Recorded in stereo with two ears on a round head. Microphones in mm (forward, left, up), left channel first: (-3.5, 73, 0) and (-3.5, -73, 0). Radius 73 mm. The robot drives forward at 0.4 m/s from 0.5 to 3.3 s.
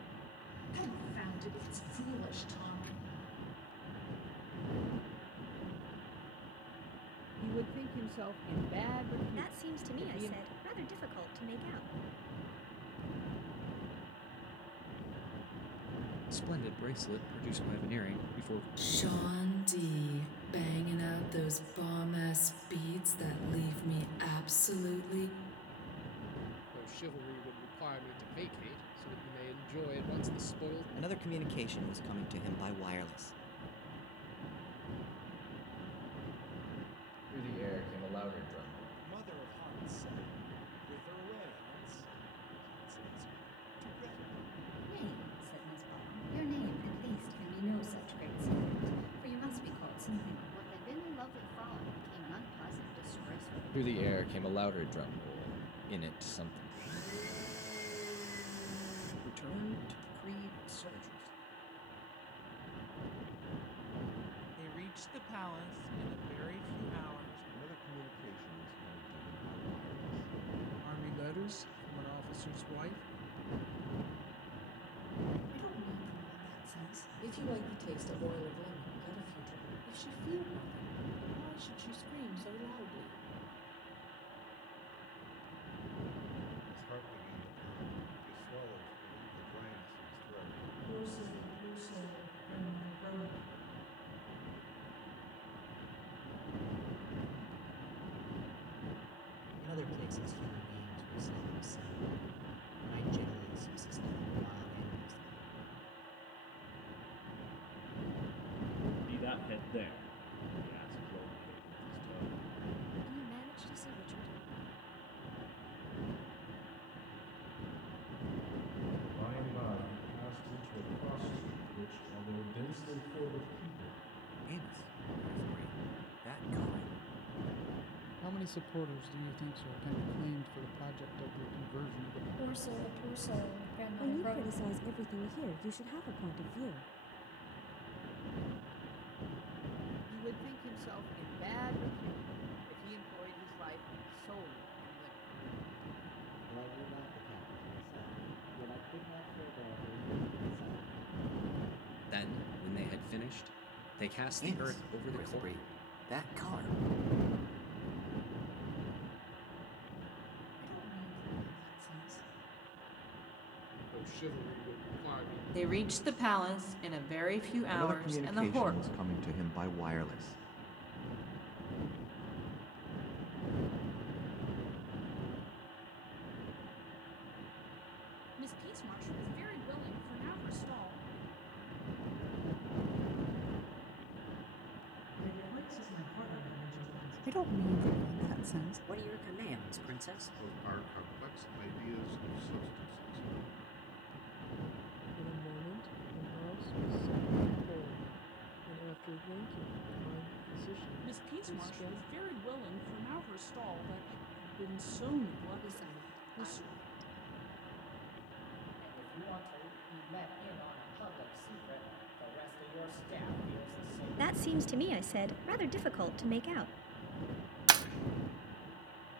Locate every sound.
0.7 s a woman speaking: 60° left (ahead or behind), 7 m; by 3.0 s 65° left (ahead or behind), 6.5 m
7.4 s a man speaking: 30° right (ahead or behind), 0.6 m
9.4 s a woman speaking: 60° right (ahead or behind), 1.6 m
16.3 s a man speaking: 55° left (ahead or behind), 1.0 m
18.8 s a woman speaking: 75° left (ahead or behind), 4 m
26.7 s a man speaking: 55° left (ahead or behind), 0.7 m
30.9 s a man speaking: 40° left (ahead or behind), 0.5 m
37.3 s a man speaking: centre (ahead or behind), 5 m
39.0 s a man speaking: 45° right (ahead or behind), 2 m
44.9 s a woman speaking: 60° left (ahead or behind), 5.5 m
50.5 s a woman speaking: 10° left (ahead or behind), 2.5 m
53.7 s a man speaking: 35° left (ahead or behind), 0.7 m
56.7 s a blender: 20° left (ahead or behind), 3.5 m
59.2 s a man speaking: 35° left (ahead or behind), 1.2 m
64.6 s a woman speaking: centre (ahead or behind), 1.0 m
67.5 s a man speaking: 25° left (ahead or behind), 0.8 m
70.8 s a woman speaking: 60° right (ahead or behind), 1.5 m
75.5 s a woman speaking: 80° left, 5 m
77.2 s a woman speaking: 30° left (ahead or behind), 4.5 m
79.9 s a woman speaking: 25° right (ahead or behind), 3 m
86.7 s a man speaking: 70° left (ahead or behind), 3.5 m
90.8 s a woman speaking: 70° left (ahead or behind), 7.5 m
99.6 s a man speaking: 30° right (ahead or behind), 4.5 m
109.1 s a man speaking: 50° left (ahead or behind), 1.8 m
113.1 s a woman speaking: 5° right (ahead or behind), 0.9 m
119.2 s a man speaking: 40° left (ahead or behind), 5 m
124.5 s a man speaking: 15° left (ahead or behind), 1.1 m
128.2 s a man speaking: 30° left (ahead or behind), 0.7 m
132.4 s a woman speaking: 45° left (ahead or behind), 5.5 m
134.0 s a woman speaking: 20° left (ahead or behind), 0.5 m
140.1 s a man speaking: 25° right (ahead or behind), 1.4 m
146.5 s a man speaking: 40° left (ahead or behind), 3 m
152.1 s a man speaking: 60° left (ahead or behind), 1.2 m
154.4 s a man speaking: 20° right (ahead or behind), 2.5 m
160.6 s a woman speaking: 75° left (ahead or behind), 4.5 m
163.9 s a man speaking: 75° left (ahead or behind), 3.5 m
165.5 s a woman speaking: centre (ahead or behind), 2.5 m
167.7 s a man speaking: centre (ahead or behind), 1.1 m
178.4 s a woman speaking: 60° right (ahead or behind), 1.7 m
185.2 s a woman speaking: 90° left, 6.5 m
187.3 s a woman speaking: 15° right (ahead or behind), 0.6 m
188.9 s a woman speaking: 15° right (ahead or behind), 2.5 m
190.4 s a man speaking: 70° left (ahead or behind), 3.5 m
195.2 s a woman speaking: 30° left (ahead or behind), 0.6 m
201.0 s a woman speaking: 35° right (ahead or behind), 0.8 m
205.6 s a woman speaking: 55° right (ahead or behind), 2.5 m
208.8 s a man speaking: 50° left (ahead or behind), 5.5 m
214.2 s a woman speaking: 50° right (ahead or behind), 1.2 m
217.7 s breaking glass: 25° right (ahead or behind), 0.6 m